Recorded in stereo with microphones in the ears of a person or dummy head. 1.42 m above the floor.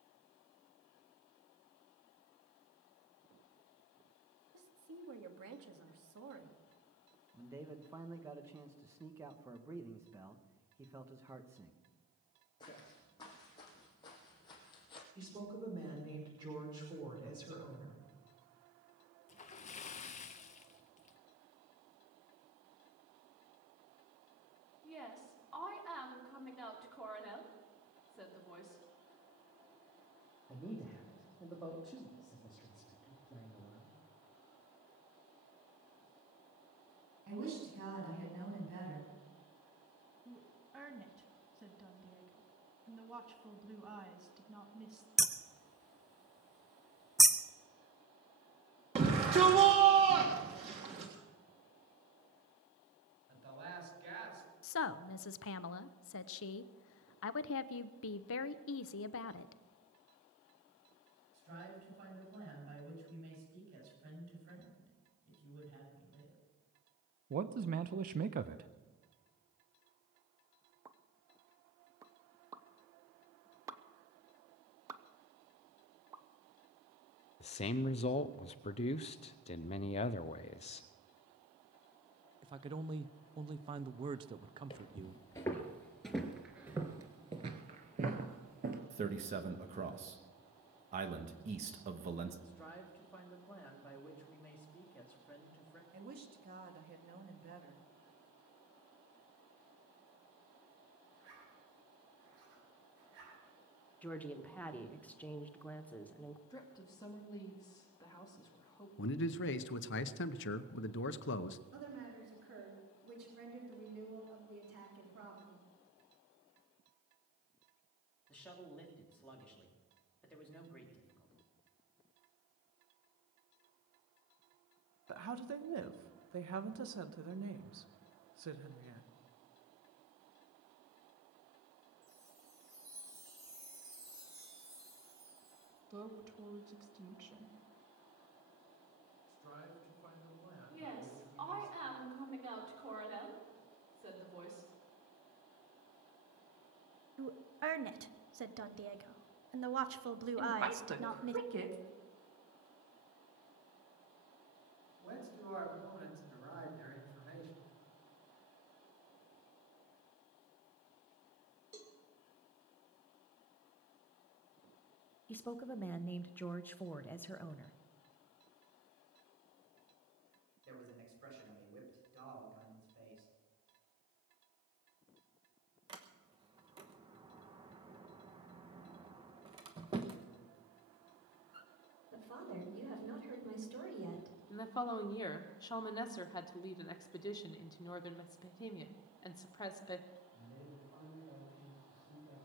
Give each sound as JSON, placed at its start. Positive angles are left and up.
{"t": 4.5, "sound": "a woman speaking", "side_deg": -80, "distance_m": 2.0}
{"t": 7.3, "sound": "a man speaking", "side_deg": -15, "distance_m": 1.3}
{"t": 12.6, "sound": "footsteps", "side_deg": 25, "distance_m": 3.0}
{"t": 15.2, "sound": "a woman speaking", "side_deg": -20, "distance_m": 5.5}
{"t": 19.3, "sound": "a splash", "side_deg": 35, "distance_m": 0.7}
{"t": 24.8, "sound": "a woman speaking", "side_deg": 0, "distance_m": 3.0}
{"t": 30.5, "sound": "a man speaking", "side_deg": 0, "distance_m": 2.0}
{"t": 37.3, "sound": "a woman speaking", "side_deg": -50, "distance_m": 9.0}
{"t": 40.2, "sound": "a woman speaking", "side_deg": -15, "distance_m": 2.0}
{"t": 45.2, "sound": "hammering", "side_deg": -5, "distance_m": 0.5}
{"t": 49.0, "sound": "a shout", "side_deg": -30, "distance_m": 1.8}
{"t": 53.3, "sound": "a woman speaking", "side_deg": -55, "distance_m": 7.5}
{"t": 54.6, "sound": "a woman speaking", "side_deg": 65, "distance_m": 0.7}
{"t": 61.3, "sound": "a man speaking", "side_deg": -55, "distance_m": 9.0}
{"t": 67.3, "sound": "a man speaking", "side_deg": -45, "distance_m": 0.6}
{"t": 70.8, "sound": "a pop", "side_deg": -15, "distance_m": 0.7}
{"t": 77.4, "sound": "a man speaking", "side_deg": 30, "distance_m": 0.6}
{"t": 82.4, "sound": "a man speaking", "side_deg": -25, "distance_m": 0.6}
{"t": 84.7, "sound": "footsteps", "side_deg": 25, "distance_m": 1.8}
{"t": 88.9, "sound": "a man speaking", "side_deg": -35, "distance_m": 1.3}
{"t": 92.5, "sound": "a man speaking", "side_deg": 10, "distance_m": 2.5}
{"t": 95.9, "sound": "a woman speaking", "side_deg": -45, "distance_m": 2.0}
{"t": 101.1, "sound": "a zipper", "side_deg": -65, "distance_m": 8.5}
{"t": 104.0, "sound": "a woman speaking", "side_deg": 5, "distance_m": 1.3}
{"t": 106.5, "sound": "a woman speaking", "side_deg": 15, "distance_m": 2.5}
{"t": 109.0, "sound": "a man speaking", "side_deg": 55, "distance_m": 0.8}
{"t": 111.7, "sound": "a woman speaking", "side_deg": -80, "distance_m": 4.0}
{"t": 118.3, "sound": "a man speaking", "side_deg": 5, "distance_m": 3.0}
{"t": 125.1, "sound": "a woman speaking", "side_deg": -85, "distance_m": 1.2}
{"t": 132.0, "sound": "a chime", "side_deg": -25, "distance_m": 2.5}
{"t": 135.9, "sound": "a woman speaking", "side_deg": -20, "distance_m": 2.0}
{"t": 139.3, "sound": "a man speaking", "side_deg": -80, "distance_m": 7.5}
{"t": 140.7, "sound": "a woman speaking", "side_deg": -25, "distance_m": 4.0}
{"t": 147.2, "sound": "a woman speaking", "side_deg": -70, "distance_m": 1.1}
{"t": 150.4, "sound": "a woman speaking", "side_deg": -65, "distance_m": 2.0}
{"t": 155.0, "sound": "a man speaking", "side_deg": -85, "distance_m": 8.5}
{"t": 161.7, "sound": "a cowbell", "side_deg": -15, "distance_m": 1.6}
{"t": 165.3, "sound": "a woman speaking", "side_deg": 10, "distance_m": 0.8}
{"t": 170.7, "sound": "a man speaking", "side_deg": -60, "distance_m": 7.0}
{"t": 175.9, "sound": "a sliding door", "side_deg": -20, "distance_m": 1.1}
{"t": 182.1, "sound": "a woman speaking", "side_deg": -85, "distance_m": 5.0}
{"t": 184.5, "sound": "a woman speaking", "side_deg": 20, "distance_m": 1.2}
{"t": 190.3, "sound": "a man speaking", "side_deg": -65, "distance_m": 7.0}